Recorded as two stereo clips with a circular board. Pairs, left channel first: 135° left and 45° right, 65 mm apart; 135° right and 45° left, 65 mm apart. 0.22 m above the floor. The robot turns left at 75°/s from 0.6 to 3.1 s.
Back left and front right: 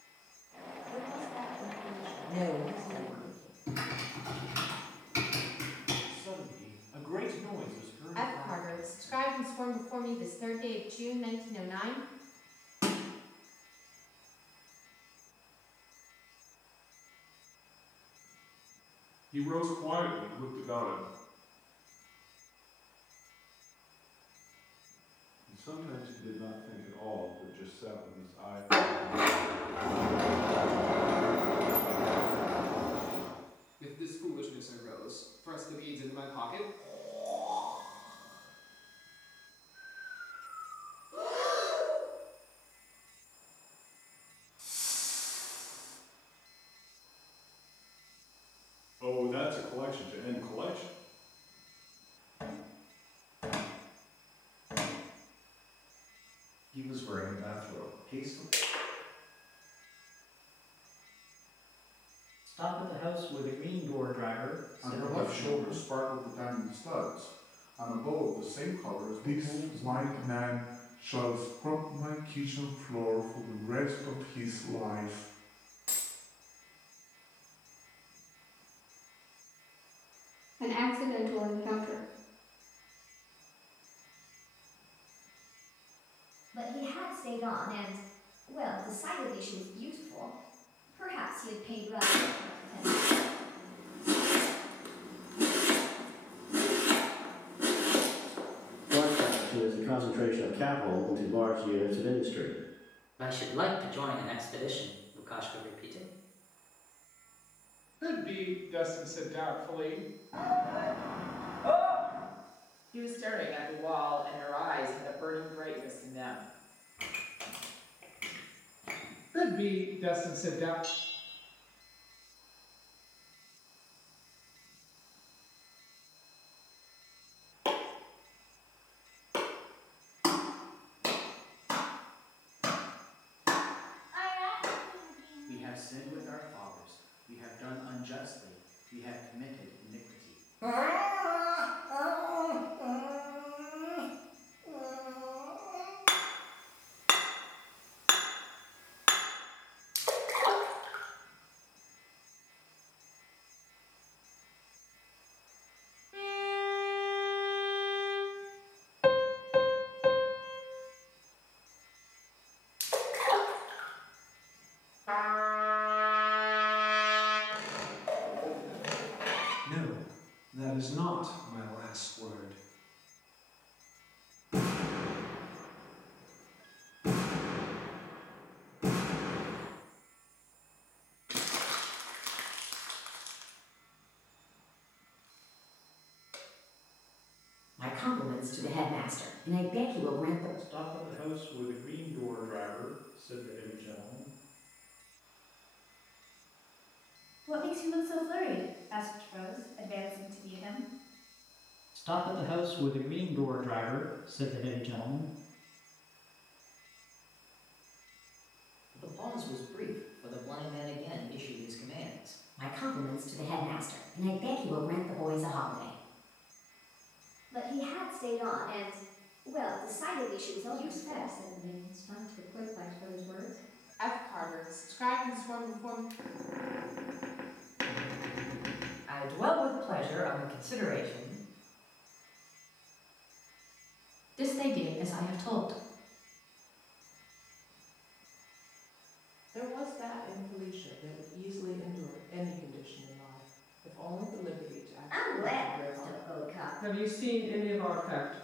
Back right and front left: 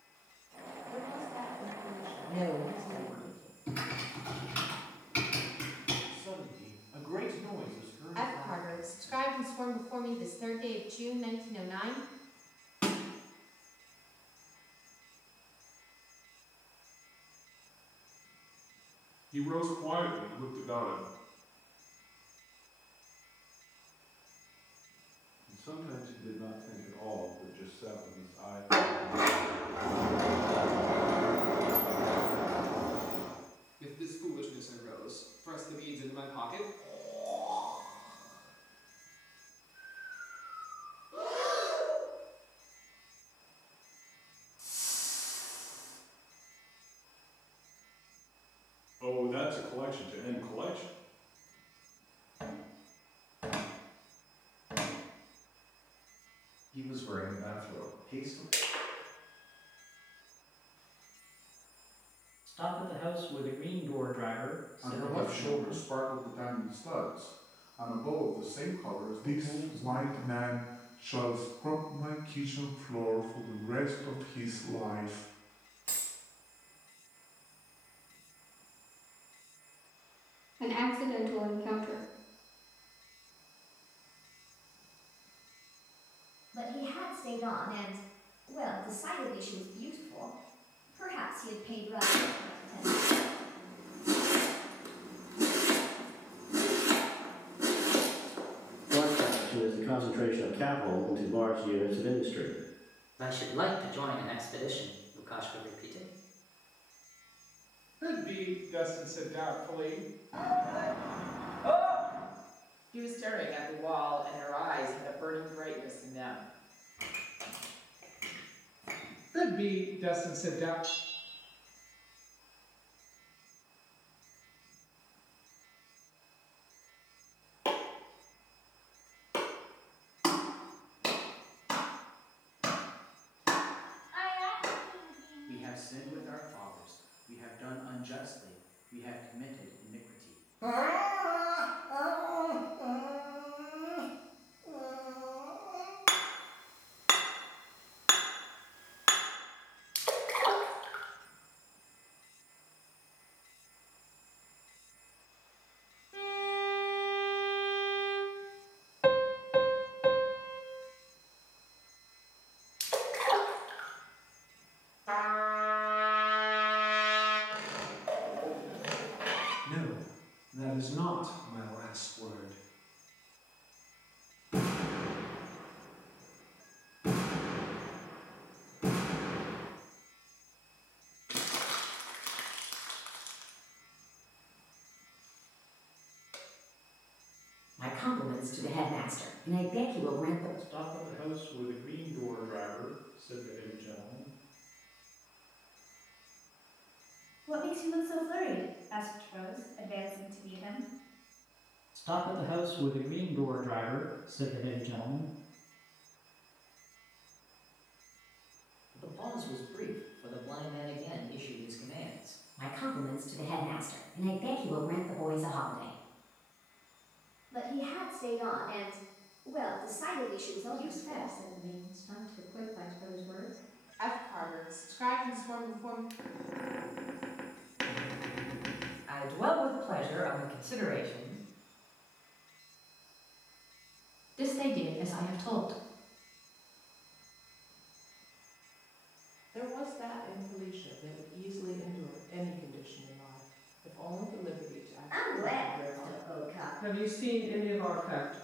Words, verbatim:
No. Suddenly, a great noise was heard. F. Carter, subscribed and sworn before me this third day of June, nineteen oh nine. He rose quietly and looked about him. And sometimes he did not think at all, but just sat with his eye. If this foolishness arose, thrust the beads into my pocket. Oh, that's a collection to end collection. He was wearing a bathrobe. Hastily. Stop at the house with a green door, driver. On her left shoulder sparkled the diamond studs. On a bow of the same color as this white man shall scrub my kitchen floor for the rest of his life. An accidental encounter. But he had stayed on and, well, decidedly she was beautiful. Perhaps he had paid rather attention. Broadcasting is the concentration of capital into large units of industry. I should like to join an expedition, Lukashka repeated. Could be, Dustin said doubtfully. Oh! He was staring at the wall, and her eyes had a burning brightness in them. Could be, Dustin said doubtfully. We have sinned with our fathers. We have done unjustly. We have committed iniquity. That is not my last word. My compliments to the headmaster, and I beg he will grant them. Stop at the house with a green door, driver, said the heavy gentleman. What makes you look so flurried? Asked Rose, advancing to meet him. Stop at the house with a green door, driver, said the heavy gentleman. The pause was brief, for the blind man again issued his commands. My compliments to the headmaster, and I beg he will grant the boys a holiday. But he had stayed on, and, well, decidedly she was almost fast, said the maiden, stung to the quick by Rose words. F. Carter, subscribed and sworn before me. I dwell with pleasure on the consideration. This they did as I have told. There was that in Felicia that would easily endure any condition in life, if only the liberty to act. I'm glad, Mister Oka. Have you seen any of our factories?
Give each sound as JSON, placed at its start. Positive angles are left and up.
{"t": 0.9, "sound": "a woman speaking", "azimuth_deg": 135, "distance_m": 1.5}
{"t": 2.3, "sound": "a woman speaking", "azimuth_deg": -95, "distance_m": 1.2}
{"t": 3.7, "sound": "typing on a keyboard", "azimuth_deg": -70, "distance_m": 1.8}
{"t": 6.1, "sound": "a man speaking", "azimuth_deg": 60, "distance_m": 1.2}
{"t": 8.2, "sound": "a woman speaking", "azimuth_deg": 115, "distance_m": 1.0}
{"t": 12.8, "sound": "a snare drum", "azimuth_deg": -65, "distance_m": 0.7}
{"t": 19.3, "sound": "a man speaking", "azimuth_deg": -60, "distance_m": 1.1}
{"t": 25.5, "sound": "a man speaking", "azimuth_deg": -140, "distance_m": 1.6}
{"t": 28.7, "sound": "a sliding door", "azimuth_deg": 20, "distance_m": 0.8}
{"t": 33.8, "sound": "a man speaking", "azimuth_deg": -175, "distance_m": 1.5}
{"t": 36.8, "sound": "snoring", "azimuth_deg": -35, "distance_m": 1.9}
{"t": 41.1, "sound": "breathing", "azimuth_deg": -30, "distance_m": 1.4}
{"t": 44.6, "sound": "a whoosh", "azimuth_deg": -145, "distance_m": 0.6}
{"t": 49.0, "sound": "a man speaking", "azimuth_deg": -25, "distance_m": 1.9}
{"t": 52.4, "sound": "a cupboard door", "azimuth_deg": 100, "distance_m": 0.5}
{"t": 56.7, "sound": "a man speaking", "azimuth_deg": -130, "distance_m": 1.3}
{"t": 58.5, "sound": "crushing", "azimuth_deg": -175, "distance_m": 1.6}
{"t": 62.5, "sound": "a man speaking", "azimuth_deg": -70, "distance_m": 1.5}
{"t": 64.8, "sound": "a man speaking", "azimuth_deg": -120, "distance_m": 1.1}
{"t": 69.2, "sound": "a man speaking", "azimuth_deg": -60, "distance_m": 1.0}
{"t": 75.9, "sound": "a dropped coin", "azimuth_deg": -90, "distance_m": 0.6}
{"t": 80.6, "sound": "a woman speaking", "azimuth_deg": -40, "distance_m": 1.3}
{"t": 86.5, "sound": "a woman speaking", "azimuth_deg": -150, "distance_m": 1.9}
{"t": 92.0, "sound": "chopping", "azimuth_deg": 10, "distance_m": 0.7}
{"t": 98.9, "sound": "a man speaking", "azimuth_deg": -75, "distance_m": 1.8}
{"t": 103.2, "sound": "a man speaking", "azimuth_deg": -120, "distance_m": 1.5}
{"t": 108.0, "sound": "a woman speaking", "azimuth_deg": 50, "distance_m": 1.3}
{"t": 110.3, "sound": "a shout", "azimuth_deg": -50, "distance_m": 1.1}
{"t": 112.9, "sound": "a woman speaking", "azimuth_deg": -15, "distance_m": 1.1}
{"t": 117.0, "sound": "a pop", "azimuth_deg": 20, "distance_m": 0.7}
{"t": 119.3, "sound": "a woman speaking", "azimuth_deg": 140, "distance_m": 1.3}
{"t": 120.8, "sound": "a bell", "azimuth_deg": -140, "distance_m": 1.3}
{"t": 127.7, "sound": "chopping", "azimuth_deg": -90, "distance_m": 1.2}
{"t": 130.2, "sound": "a clap", "azimuth_deg": -65, "distance_m": 1.3}
{"t": 134.1, "sound": "a child speaking", "azimuth_deg": -75, "distance_m": 0.9}
{"t": 135.5, "sound": "a man speaking", "azimuth_deg": -10, "distance_m": 1.4}
{"t": 140.6, "sound": "crying", "azimuth_deg": -105, "distance_m": 1.3}
{"t": 146.1, "sound": "hammering", "azimuth_deg": -170, "distance_m": 1.0}
{"t": 149.9, "sound": "a splash", "azimuth_deg": -70, "distance_m": 0.5}
{"t": 156.1, "sound": "a violin", "azimuth_deg": -100, "distance_m": 0.7}
{"t": 159.0, "sound": "a piano", "azimuth_deg": -170, "distance_m": 0.6}
{"t": 162.8, "sound": "a splash", "azimuth_deg": -70, "distance_m": 0.7}
{"t": 165.1, "sound": "a trumpet", "azimuth_deg": -160, "distance_m": 1.7}
{"t": 167.5, "sound": "a squeak", "azimuth_deg": 95, "distance_m": 0.6}
{"t": 169.7, "sound": "a man speaking", "azimuth_deg": -120, "distance_m": 1.2}
{"t": 174.5, "sound": "an explosion", "azimuth_deg": -80, "distance_m": 1.8}
{"t": 181.3, "sound": "crumpling", "azimuth_deg": -90, "distance_m": 0.5}
{"t": 187.8, "sound": "a woman speaking", "azimuth_deg": -95, "distance_m": 1.3}
{"t": 190.6, "sound": "a man speaking", "azimuth_deg": -105, "distance_m": 1.5}
{"t": 197.5, "sound": "a woman speaking", "azimuth_deg": -110, "distance_m": 1.5}
{"t": 201.9, "sound": "a man speaking", "azimuth_deg": 30, "distance_m": 1.5}
{"t": 208.9, "sound": "a man speaking", "azimuth_deg": -130, "distance_m": 1.5}
{"t": 212.6, "sound": "a woman speaking", "azimuth_deg": -145, "distance_m": 1.9}
{"t": 217.5, "sound": "a woman speaking", "azimuth_deg": -105, "distance_m": 1.9}
{"t": 220.6, "sound": "a woman speaking", "azimuth_deg": -55, "distance_m": 1.5}
{"t": 224.0, "sound": "a woman speaking", "azimuth_deg": 50, "distance_m": 1.1}
{"t": 226.1, "sound": "a squeak", "azimuth_deg": -50, "distance_m": 0.5}
{"t": 229.1, "sound": "a man speaking", "azimuth_deg": 10, "distance_m": 1.0}
{"t": 234.4, "sound": "a woman speaking", "azimuth_deg": -125, "distance_m": 1.2}
{"t": 239.5, "sound": "a woman speaking", "azimuth_deg": -85, "distance_m": 1.4}
{"t": 245.1, "sound": "a woman speaking", "azimuth_deg": 30, "distance_m": 1.6}
{"t": 246.8, "sound": "a woman speaking", "azimuth_deg": -155, "distance_m": 1.9}